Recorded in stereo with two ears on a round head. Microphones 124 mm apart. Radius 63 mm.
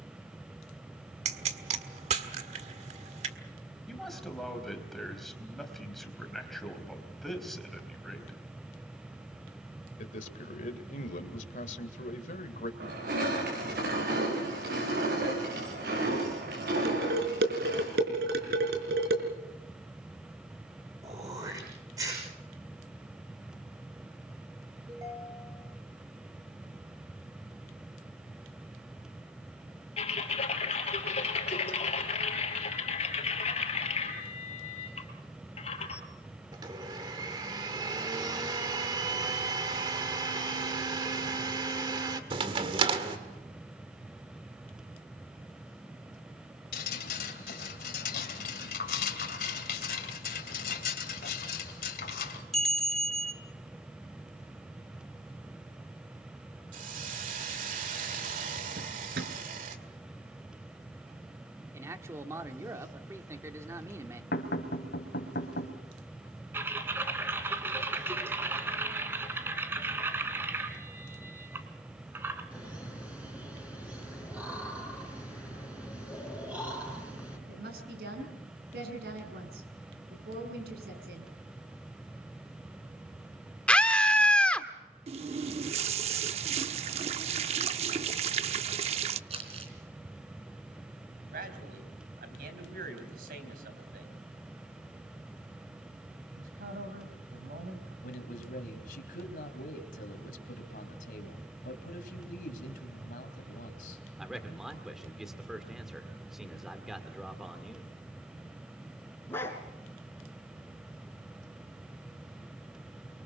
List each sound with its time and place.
1.2 s a pop: 50° right (ahead or behind), 1.6 m
3.9 s a man speaking: centre (ahead or behind), 4 m
10.0 s a man speaking: 55° left (ahead or behind), 2 m
12.8 s crushing: 70° right (ahead or behind), 8.5 m
16.9 s dishes clattering: 85° right, 4.5 m
21.0 s throat clearing: 25° right (ahead or behind), 6.5 m
24.9 s a ringtone: 25° right (ahead or behind), 4.5 m
30.0 s typing on a keyboard: 45° left (ahead or behind), 3 m
36.5 s a blender: 30° right (ahead or behind), 1.9 m
42.3 s a crack: 40° right (ahead or behind), 1.9 m
46.7 s dripping: 70° left (ahead or behind), 3 m
52.5 s a bell: 5° left (ahead or behind), 1.0 m
56.7 s a hiss: 60° right (ahead or behind), 2 m
58.8 s a drawer: 85° right, 2.5 m
61.7 s a man speaking: 20° right (ahead or behind), 1.3 m
64.3 s knocking: 80° left, 2 m
66.5 s typing on a keyboard: 15° right (ahead or behind), 2.5 m
72.5 s laughter: 10° right (ahead or behind), 8 m
77.5 s a woman speaking: 75° right (ahead or behind), 6.5 m
83.7 s a scream: 10° left (ahead or behind), 1.1 m
85.1 s a running tap: 45° right (ahead or behind), 0.6 m
89.3 s crumpling: 45° right (ahead or behind), 3.5 m
91.3 s a man speaking: 70° right (ahead or behind), 4 m
96.4 s a man speaking: 70° right (ahead or behind), 3 m
98.0 s a man speaking: 60° left (ahead or behind), 3.5 m
104.2 s a man speaking: 5° right (ahead or behind), 1.7 m
109.3 s a dog barking: 15° left (ahead or behind), 3 m